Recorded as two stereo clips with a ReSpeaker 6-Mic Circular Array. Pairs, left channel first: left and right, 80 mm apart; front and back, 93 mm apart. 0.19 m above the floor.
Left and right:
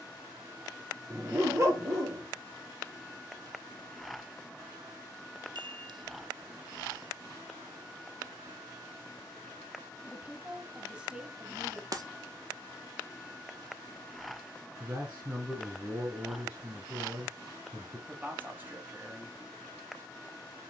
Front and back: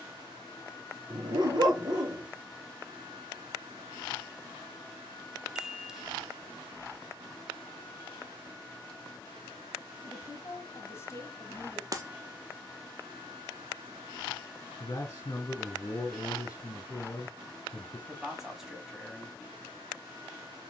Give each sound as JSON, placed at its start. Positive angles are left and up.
{"t": 1.1, "sound": "a dog barking", "azimuth_deg": -155, "distance_m": 1.7}
{"t": 5.5, "sound": "a chime", "azimuth_deg": -100, "distance_m": 0.5}
{"t": 10.0, "sound": "a woman speaking", "azimuth_deg": -20, "distance_m": 1.5}
{"t": 11.9, "sound": "breaking glass", "azimuth_deg": -130, "distance_m": 1.0}
{"t": 14.8, "sound": "a man speaking", "azimuth_deg": -35, "distance_m": 1.8}
{"t": 18.1, "sound": "a man speaking", "azimuth_deg": -105, "distance_m": 1.7}